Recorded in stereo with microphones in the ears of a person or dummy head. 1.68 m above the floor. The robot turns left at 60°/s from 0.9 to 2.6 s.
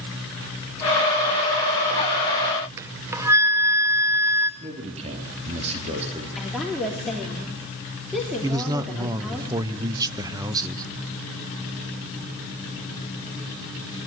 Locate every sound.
2.8 s a flute: 15° right (ahead or behind), 0.8 m
4.6 s a man speaking: 35° right (ahead or behind), 4.5 m
6.4 s a woman speaking: centre (ahead or behind), 3.5 m
8.4 s a man speaking: 20° right (ahead or behind), 1.1 m